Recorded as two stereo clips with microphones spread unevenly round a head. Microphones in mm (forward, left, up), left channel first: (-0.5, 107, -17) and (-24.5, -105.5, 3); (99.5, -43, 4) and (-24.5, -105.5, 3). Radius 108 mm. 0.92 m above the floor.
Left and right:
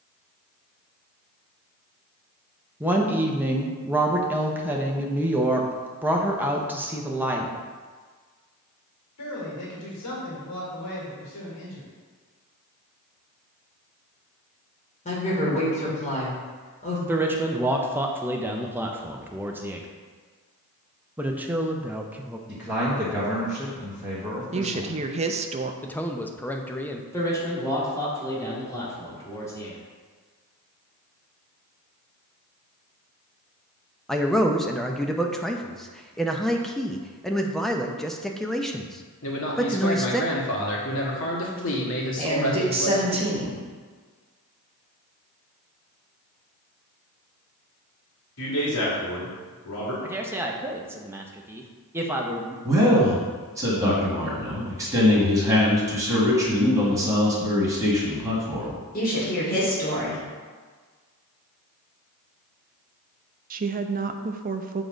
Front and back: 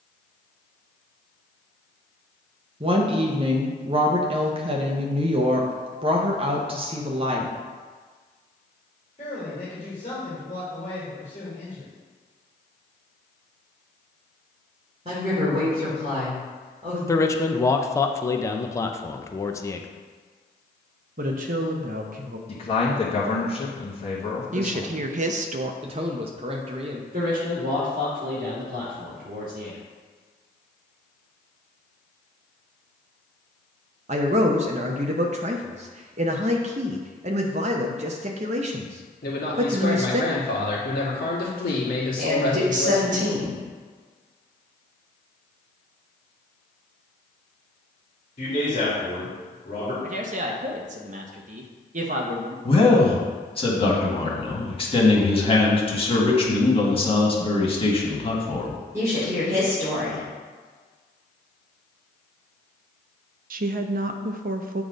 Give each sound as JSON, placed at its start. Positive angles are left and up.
{"t": 2.8, "sound": "a woman speaking", "azimuth_deg": 180, "distance_m": 0.8}
{"t": 9.2, "sound": "a man speaking", "azimuth_deg": 90, "distance_m": 2.5}
{"t": 15.1, "sound": "a man speaking", "azimuth_deg": 140, "distance_m": 2.5}
{"t": 17.1, "sound": "a man speaking", "azimuth_deg": -15, "distance_m": 0.6}
{"t": 21.2, "sound": "a man speaking", "azimuth_deg": 180, "distance_m": 0.7}
{"t": 22.5, "sound": "a man speaking", "azimuth_deg": -10, "distance_m": 1.1}
{"t": 24.5, "sound": "a woman speaking", "azimuth_deg": -155, "distance_m": 0.6}
{"t": 25.8, "sound": "a man speaking", "azimuth_deg": 160, "distance_m": 0.6}
{"t": 27.1, "sound": "a man speaking", "azimuth_deg": 160, "distance_m": 2.0}
{"t": 34.1, "sound": "a man speaking", "azimuth_deg": 170, "distance_m": 0.5}
{"t": 39.2, "sound": "a man speaking", "azimuth_deg": 55, "distance_m": 1.6}
{"t": 42.2, "sound": "a man speaking", "azimuth_deg": -160, "distance_m": 1.5}
{"t": 48.4, "sound": "a man speaking", "azimuth_deg": 80, "distance_m": 2.5}
{"t": 50.0, "sound": "a man speaking", "azimuth_deg": 180, "distance_m": 0.8}
{"t": 52.6, "sound": "a man speaking", "azimuth_deg": -20, "distance_m": 1.8}
{"t": 58.9, "sound": "a woman speaking", "azimuth_deg": 130, "distance_m": 3.0}
{"t": 63.5, "sound": "a woman speaking", "azimuth_deg": -150, "distance_m": 0.5}